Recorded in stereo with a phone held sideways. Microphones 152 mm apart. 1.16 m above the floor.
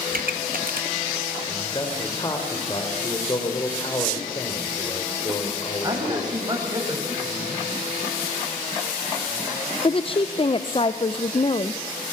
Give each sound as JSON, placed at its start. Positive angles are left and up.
{"t": 0.1, "sound": "a pop", "side_deg": -70, "distance_m": 1.8}
{"t": 1.4, "sound": "a man speaking", "side_deg": 30, "distance_m": 3.5}
{"t": 5.8, "sound": "a man speaking", "side_deg": -25, "distance_m": 7.5}
{"t": 9.8, "sound": "a woman speaking", "side_deg": 35, "distance_m": 0.7}